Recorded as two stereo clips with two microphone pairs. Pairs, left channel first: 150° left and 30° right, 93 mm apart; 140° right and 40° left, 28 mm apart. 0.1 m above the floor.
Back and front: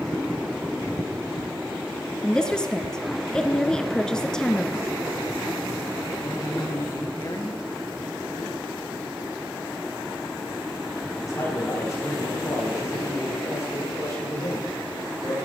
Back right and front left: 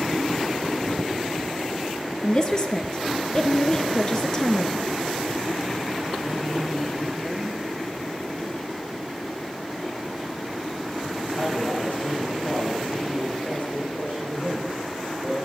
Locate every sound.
2.2 s a woman speaking: 140° right, 1.2 m
6.2 s a woman speaking: 125° left, 1.6 m
11.2 s a man speaking: 155° right, 6.5 m